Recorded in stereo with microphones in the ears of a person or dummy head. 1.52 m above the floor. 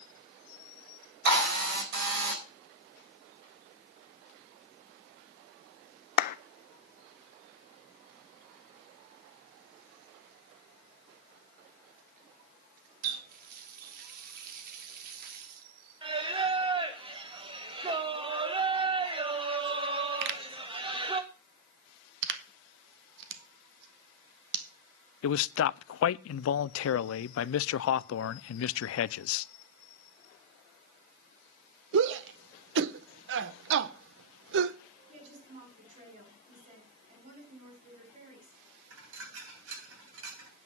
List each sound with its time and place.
1.2 s a drill: 60° right (ahead or behind), 4.5 m
6.2 s a clap: 55° left (ahead or behind), 0.5 m
13.0 s a running tap: 60° right (ahead or behind), 1.8 m
16.0 s singing: 25° right (ahead or behind), 1.0 m
20.2 s a pop: 70° right (ahead or behind), 1.5 m
25.2 s a man speaking: 75° left (ahead or behind), 0.5 m
31.9 s a shout: 70° right (ahead or behind), 0.8 m
35.1 s a woman speaking: 50° right (ahead or behind), 5 m
38.9 s a dropped coin: 80° right, 7.5 m